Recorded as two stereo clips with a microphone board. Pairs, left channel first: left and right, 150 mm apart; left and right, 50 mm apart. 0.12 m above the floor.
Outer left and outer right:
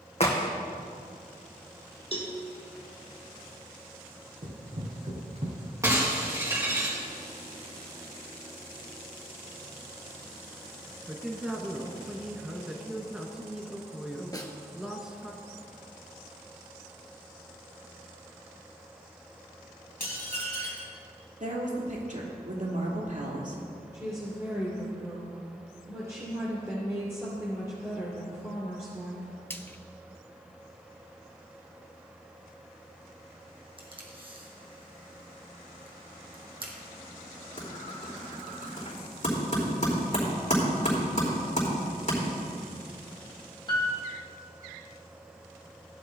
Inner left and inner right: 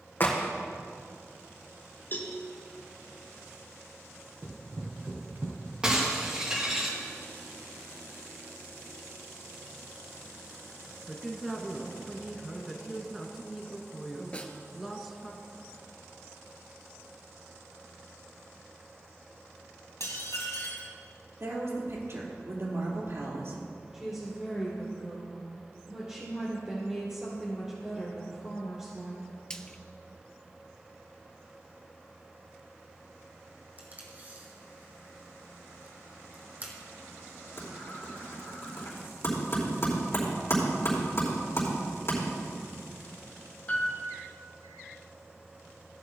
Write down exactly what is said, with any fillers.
Pagkatapos ng panihang sa kilos na aktinito ko yung last part. There was the picture with the marble palace. She is a very good girl, but she might have been made something much better than a farmer's wife.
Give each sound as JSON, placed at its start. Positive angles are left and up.
{"t": 0.2, "sound": "a crack", "side_deg": 40, "distance_m": 3.0}
{"t": 2.1, "sound": "a cowbell", "side_deg": 40, "distance_m": 2.0}
{"t": 4.4, "sound": "running footsteps", "side_deg": -60, "distance_m": 3.5}
{"t": 5.8, "sound": "breaking glass", "side_deg": -20, "distance_m": 4.0}
{"t": 11.1, "sound": "a woman speaking", "side_deg": -5, "distance_m": 1.4}
{"t": 14.3, "sound": "a snare drum", "side_deg": 25, "distance_m": 1.3}
{"t": 20.0, "sound": "dishes clattering", "side_deg": 65, "distance_m": 2.5}
{"t": 21.4, "sound": "a woman speaking", "side_deg": -55, "distance_m": 3.0}
{"t": 23.9, "sound": "a woman speaking", "side_deg": -15, "distance_m": 3.0}
{"t": 29.5, "sound": "frying", "side_deg": 15, "distance_m": 0.8}
{"t": 33.8, "sound": "tape being pulled", "side_deg": -35, "distance_m": 2.0}
{"t": 37.6, "sound": "typing on a keyboard", "side_deg": 50, "distance_m": 4.5}
{"t": 43.7, "sound": "a piano", "side_deg": 30, "distance_m": 2.5}